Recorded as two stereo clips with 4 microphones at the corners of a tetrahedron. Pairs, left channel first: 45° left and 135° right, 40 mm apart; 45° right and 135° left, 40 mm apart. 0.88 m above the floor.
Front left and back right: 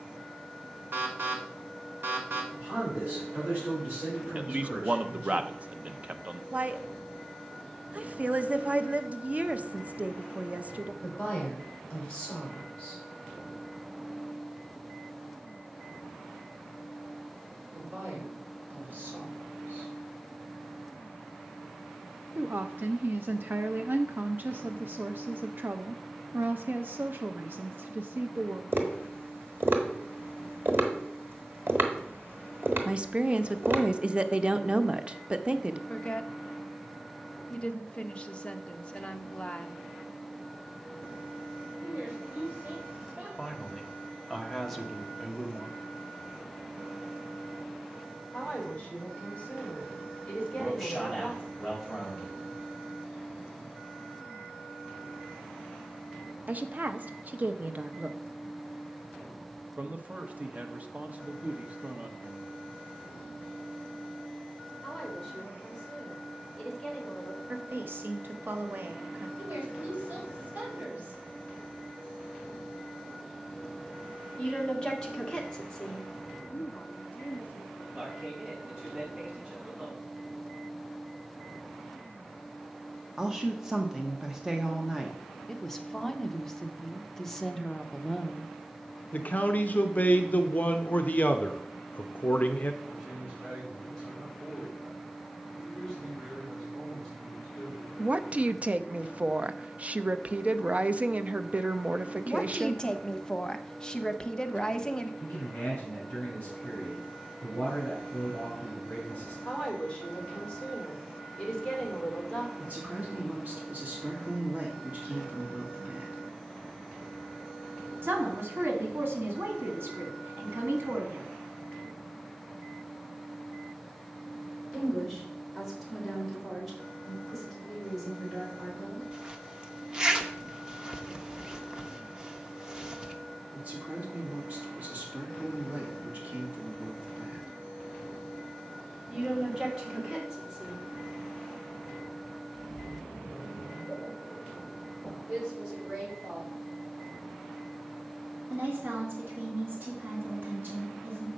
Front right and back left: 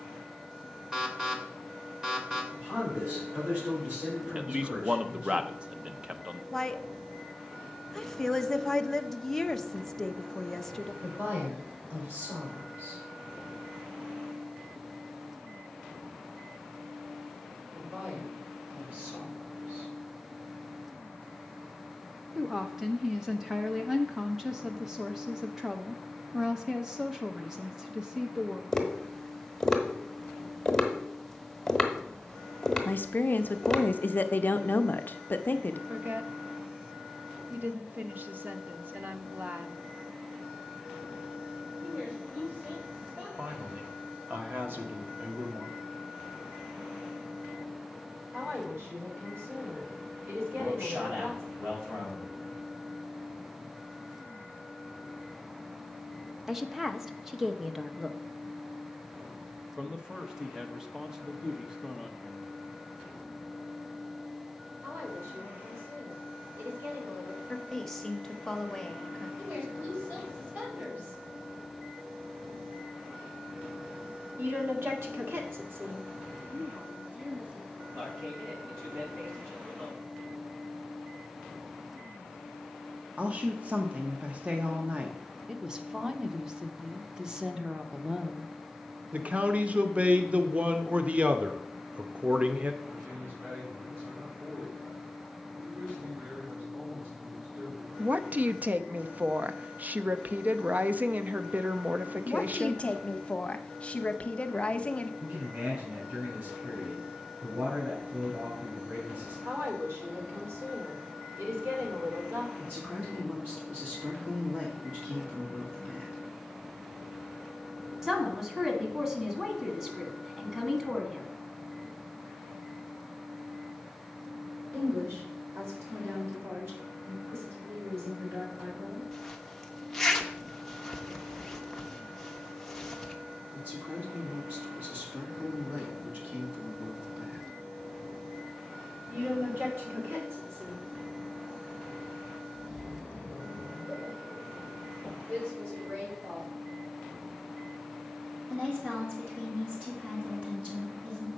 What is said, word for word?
Upon this, Featherstone descended from At his least perch one of the and stood. rabbits had been kept on. Why, I feel as if I'd lived years since day before yesterday. The buyer of sorrows. The buyer of sorrows. Too often he is entirely unconscious of the sources of trouble, or else he has social reasons to deceive the world. My experience with boys is that they don't know much, but think they do. Forget. He didn't finish the sentence, and I'm glad. Finally, I hazarded a remark. How I wish you had come sooner. It is getting well shot at. Well thrown. As she passed, she gave me a dark look. From the first, he had responsible duties thrown on him. How I wish you had come sooner. It is getting a little... Her face seemed to fall away in a country. He wears blue silk suspenders. You don't object to coquettes, it seems. Mm, Arcade, the two men faced each other alone. I'll shoot something if I stay all night. It was fine of you, Cynthia, to send her up alone. The counties obeyed the one or the other, according it. What do you take me for? She repeated, rising in her bitter mortification. What do you take me for? She repeated, rising in... You can imagine that during this period, the water that flowed off through the breaking system... How I wish you had come sooner. It is getting a little dark. What surprised me most was a sparkling light which came from above the bed. Someone was hurriedly forcing his way through this group and coming toward him. English? Asked Madame Defarge, inquisitively raising her dark eyebrows. What surprised me most was a sparkling light which came from above the bed. You don't object to coquettes, it seems. This was a great thought. A nice balance between these two kinds of attention, isn't it?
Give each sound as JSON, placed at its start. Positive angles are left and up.
{"t": 0.9, "sound": "an alarm", "azimuth_deg": -155, "distance_m": 2.0}
{"t": 2.5, "sound": "a man speaking", "azimuth_deg": 180, "distance_m": 4.5}
{"t": 4.3, "sound": "a man speaking", "azimuth_deg": -175, "distance_m": 0.7}
{"t": 6.5, "sound": "a woman speaking", "azimuth_deg": -120, "distance_m": 0.5}
{"t": 11.0, "sound": "a woman speaking", "azimuth_deg": 110, "distance_m": 3.5}
{"t": 17.7, "sound": "a woman speaking", "azimuth_deg": -175, "distance_m": 4.0}
{"t": 22.4, "sound": "a woman speaking", "azimuth_deg": -150, "distance_m": 0.5}
{"t": 28.7, "sound": "tapping", "azimuth_deg": -125, "distance_m": 1.2}
{"t": 32.9, "sound": "a woman speaking", "azimuth_deg": -75, "distance_m": 0.6}
{"t": 35.9, "sound": "a woman speaking", "azimuth_deg": 105, "distance_m": 0.8}
{"t": 41.8, "sound": "a woman speaking", "azimuth_deg": 170, "distance_m": 3.5}
{"t": 43.4, "sound": "a woman speaking", "azimuth_deg": 130, "distance_m": 1.3}
{"t": 48.3, "sound": "a woman speaking", "azimuth_deg": 115, "distance_m": 3.5}
{"t": 50.5, "sound": "a man speaking", "azimuth_deg": 135, "distance_m": 4.5}
{"t": 56.5, "sound": "a woman speaking", "azimuth_deg": -145, "distance_m": 0.7}
{"t": 59.8, "sound": "a man speaking", "azimuth_deg": -155, "distance_m": 1.0}
{"t": 64.8, "sound": "a woman speaking", "azimuth_deg": 125, "distance_m": 3.0}
{"t": 67.5, "sound": "a woman speaking", "azimuth_deg": -125, "distance_m": 1.3}
{"t": 69.4, "sound": "a woman speaking", "azimuth_deg": 175, "distance_m": 4.0}
{"t": 74.4, "sound": "a woman speaking", "azimuth_deg": 120, "distance_m": 1.9}
{"t": 76.5, "sound": "a woman speaking", "azimuth_deg": 85, "distance_m": 1.8}
{"t": 77.9, "sound": "a man speaking", "azimuth_deg": 165, "distance_m": 5.0}
{"t": 83.2, "sound": "a woman speaking", "azimuth_deg": 155, "distance_m": 0.9}
{"t": 85.5, "sound": "a woman speaking", "azimuth_deg": 105, "distance_m": 0.8}
{"t": 89.1, "sound": "a man speaking", "azimuth_deg": 85, "distance_m": 0.7}
{"t": 92.8, "sound": "a man speaking", "azimuth_deg": 125, "distance_m": 4.0}
{"t": 98.0, "sound": "a woman speaking", "azimuth_deg": 175, "distance_m": 0.5}
{"t": 102.2, "sound": "a woman speaking", "azimuth_deg": -10, "distance_m": 0.8}
{"t": 105.2, "sound": "a man speaking", "azimuth_deg": 105, "distance_m": 3.0}
{"t": 109.5, "sound": "a woman speaking", "azimuth_deg": 115, "distance_m": 3.0}
{"t": 112.6, "sound": "a man speaking", "azimuth_deg": 175, "distance_m": 2.0}
{"t": 118.0, "sound": "a woman speaking", "azimuth_deg": -150, "distance_m": 2.5}
{"t": 124.7, "sound": "a woman speaking", "azimuth_deg": 135, "distance_m": 3.5}
{"t": 129.1, "sound": "a zipper", "azimuth_deg": -115, "distance_m": 0.9}
{"t": 133.5, "sound": "a man speaking", "azimuth_deg": 180, "distance_m": 1.9}
{"t": 139.1, "sound": "a woman speaking", "azimuth_deg": 155, "distance_m": 2.0}
{"t": 142.5, "sound": "a splash", "azimuth_deg": -165, "distance_m": 3.0}
{"t": 145.3, "sound": "a woman speaking", "azimuth_deg": 155, "distance_m": 5.5}
{"t": 148.5, "sound": "a woman speaking", "azimuth_deg": -175, "distance_m": 1.9}